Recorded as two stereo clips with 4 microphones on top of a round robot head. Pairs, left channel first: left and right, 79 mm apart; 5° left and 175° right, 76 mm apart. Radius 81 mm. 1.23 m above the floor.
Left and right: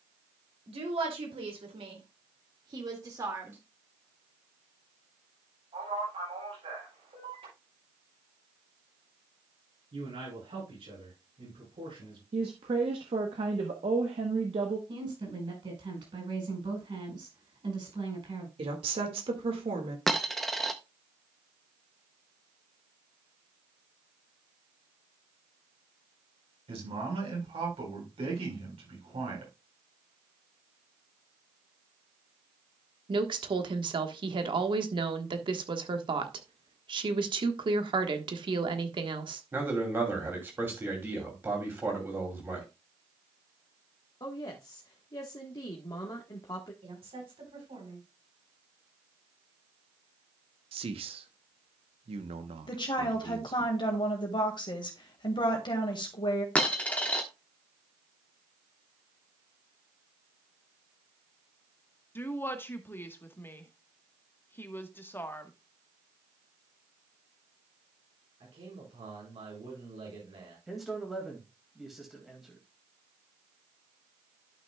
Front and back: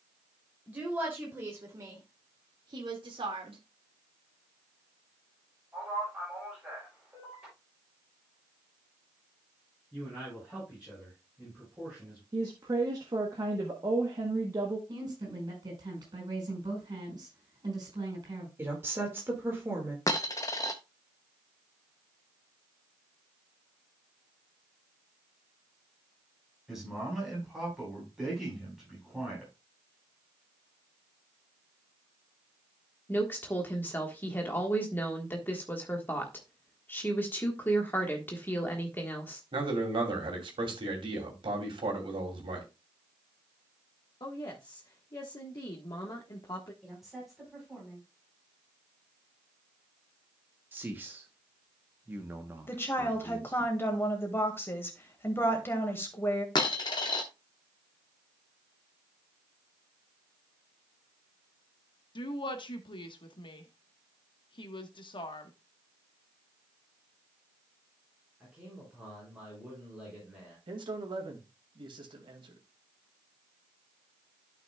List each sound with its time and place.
0.7 s a woman speaking: 100° right, 3 m; by 3.6 s 160° right, 2 m
5.7 s a man speaking: 95° right, 7.5 m
9.9 s a man speaking: 95° right, 7 m
12.3 s a woman speaking: 120° right, 1.0 m
14.9 s a woman speaking: 130° right, 4.5 m
18.6 s a woman speaking: 105° right, 2.0 m
20.1 s a dropped coin: 5° left, 0.5 m
26.7 s a man speaking: 90° right, 4.5 m
33.1 s a woman speaking: 65° right, 1.4 m
39.5 s a man speaking: 160° right, 2.5 m
44.2 s a woman speaking: 45° left, 1.4 m
46.8 s a woman speaking: 85° right, 4.5 m
50.7 s a man speaking: 105° right, 0.9 m
52.7 s a woman speaking: 65° left, 1.9 m
56.5 s a dropped coin: 20° left, 1.0 m
62.1 s a woman speaking: 25° left, 1.3 m
68.4 s a man speaking: 95° right, 5 m
70.7 s a man speaking: straight behind, 2 m